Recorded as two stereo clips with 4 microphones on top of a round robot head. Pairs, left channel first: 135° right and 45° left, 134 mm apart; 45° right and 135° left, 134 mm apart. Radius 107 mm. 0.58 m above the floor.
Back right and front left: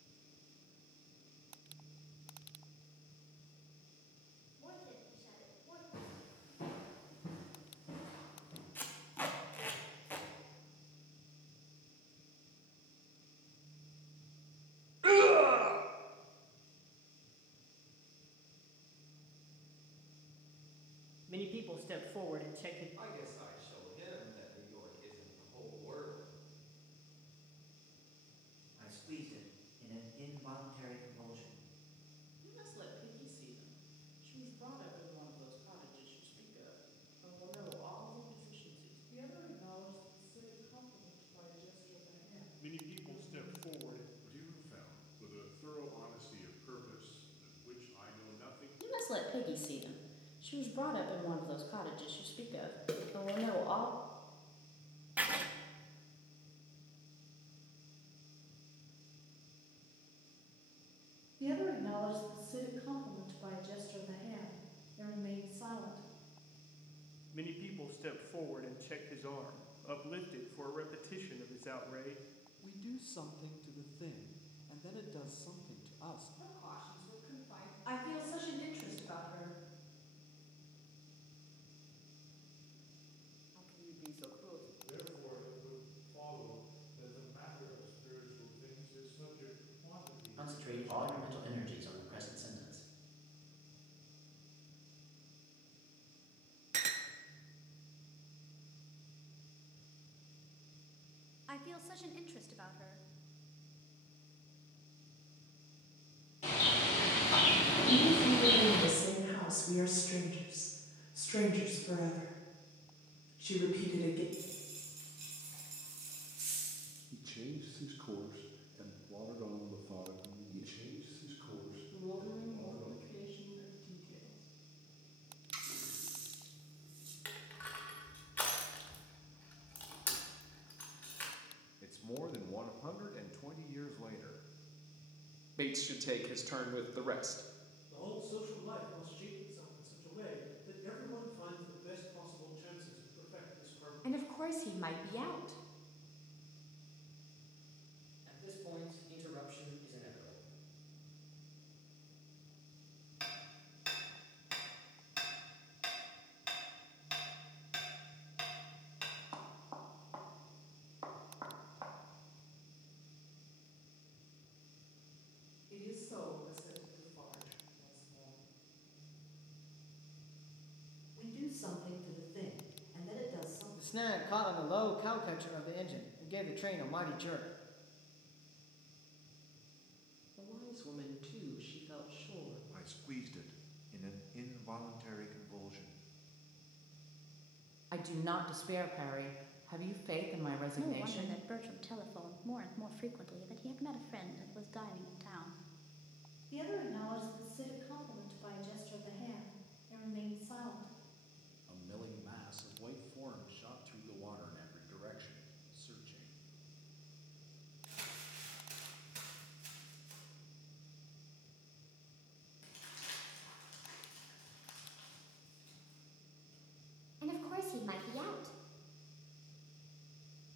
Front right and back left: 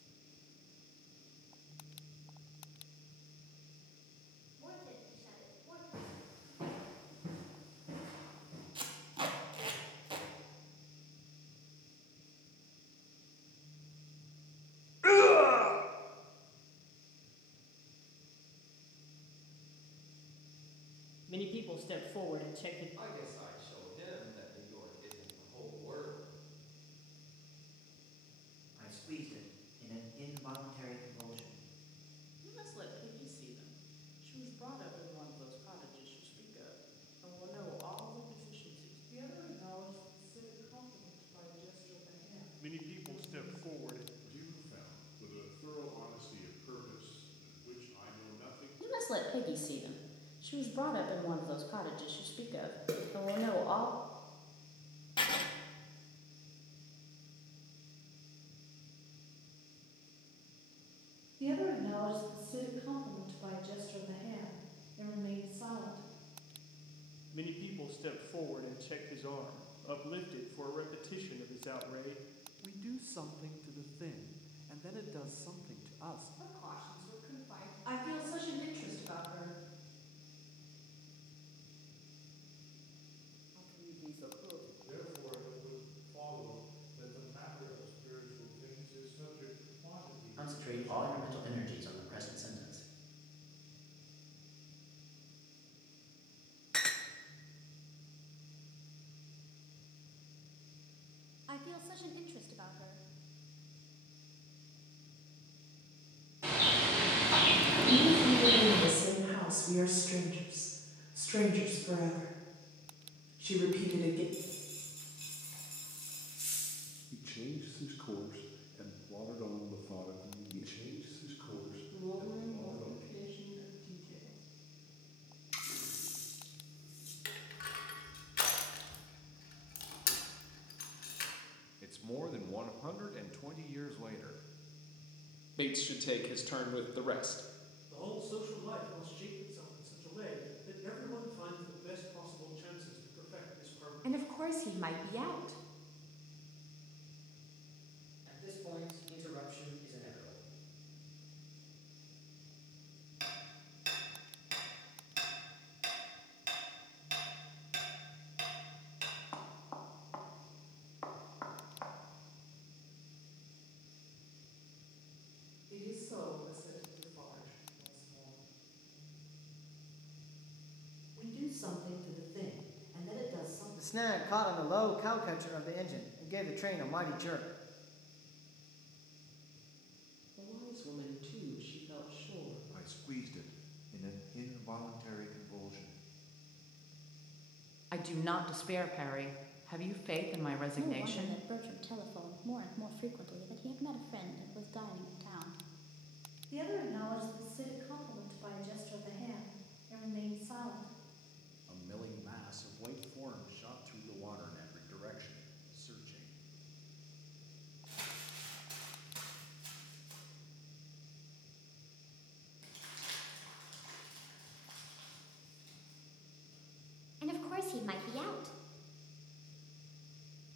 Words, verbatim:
Many people step forward and check the... I guess I'd show him that New York isn't the whole world. I squeezed it in an involuntary convulsion. You must let Piggy see them. She was brought up in one of those cottages you speak of. I wonder what all the deficiencies. The other acknowledged specific compliments by a gesture of the hand. Many people step forward, you have found, with a thorough honesty of purpose, than which I know nothing. You must let Piggy see them. She was brought up in one of those cottages you speak of, and will know all. The other acknowledged the civic compliment by a gesture of the hand, and remained silent. Many people stepped forward and checked his arm, uplifted for a repetition of his outrage. We do something to the thing, and then it does something to us. Her cautions were confined. I feel such an interest about her. Be so close. Therefore, it would follow that the matter of spiritual things is subject to quantity. Concentrate all your mental energies on the present sentence. I feel such an interest about her. Even if we live in the same house, we are strangers. Strangers forever. She repeated again. He changed his course and watered on methodically. He changed his course. Watering multiplication of details. It's more than one hundred twenty years later. Bates should take his turn with the rest. The whole social life must shape itself in such a way that everyone finds the best possible chances to perfect this purpose. And of course he might be out. At this point, interruption is inevitable. It is so, assented Defarge once more. We do something to the thing, and then it does something. The snag caught on the low cowcatcher of the engine and gave the train a mighty jerk. A wise woman, too, she felt sure. I squeezed it in an involuntary convulsion. I do not despair, Perry. Have you faith in my resignation? No wonder that Bertram telephoned more and more frequently that he had met a friend that was dining in town. The other acknowledged the civic compliment by a gesture of the hand and remained silent. A milling mass of white forms shot through the water in every direction, searching. And of course he might be out.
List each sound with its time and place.
4.6 s a woman speaking: 145° right, 2.5 m
5.9 s footsteps: 150° right, 1.6 m; by 8.6 s 170° left, 2.5 m
8.8 s tape being pulled: 155° left, 1.0 m
15.0 s a scream: 15° left, 0.7 m
21.3 s a man speaking: 20° right, 0.7 m
23.0 s a woman speaking: 80° left, 2 m
28.8 s a man speaking: 55° left, 2.5 m
32.4 s a woman speaking: 45° left, 1.4 m
39.1 s a woman speaking: 140° right, 2 m
42.6 s a man speaking: 140° right, 1.0 m
44.2 s a man speaking: 70° right, 1.2 m
48.8 s a woman speaking: 95° right, 1.0 m
52.9 s a splash: 150° left, 1.1 m
55.2 s writing: 25° right, 0.7 m
61.4 s a woman speaking: 95° left, 1.3 m
67.3 s a man speaking: 70° right, 0.8 m
72.6 s a man speaking: 160° right, 0.7 m
76.4 s a woman speaking: 120° right, 1.3 m
77.8 s a woman speaking: 175° right, 3 m
83.5 s a man speaking: 135° left, 1.2 m
84.9 s a man speaking: 155° right, 2.5 m
90.4 s a man speaking: 80° left, 1.9 m
96.7 s a clink: 40° left, 0.5 m
101.5 s a woman speaking: 135° left, 0.7 m
106.4 s a bird: 160° right, 2.5 m
107.9 s a woman speaking: 150° right, 3.5 m
114.3 s a dropped coin: 40° left, 2 m
117.1 s a man speaking: 15° left, 0.7 m
120.5 s a man speaking: 50° left, 3 m
121.9 s a woman speaking: 105° right, 3 m
125.5 s a running tap: 5° right, 0.9 m
127.2 s crushing: 55° right, 0.7 m
131.8 s a man speaking: 140° right, 0.7 m
135.6 s a man speaking: 10° right, 0.8 m
137.9 s a man speaking: 135° right, 2 m
144.0 s a woman speaking: straight behind, 0.9 m
148.2 s a man speaking: 75° left, 3 m
153.2 s hammering: 145° left, 1.5 m
159.3 s knocking: 25° left, 1.1 m
165.7 s a woman speaking: 170° right, 3 m
171.2 s a man speaking: 165° right, 2 m
173.8 s a man speaking: 105° right, 0.7 m
180.4 s a woman speaking: 130° left, 1.1 m
182.7 s a man speaking: 40° right, 0.7 m
187.9 s a woman speaking: 35° left, 0.6 m
190.8 s a woman speaking: 130° left, 0.7 m
196.5 s a woman speaking: 160° right, 1.8 m
201.7 s a man speaking: 80° left, 0.9 m
207.9 s crumpling: 75° left, 1.2 m
212.6 s crumpling: 170° right, 1.9 m
217.2 s a woman speaking: 50° left, 1.1 m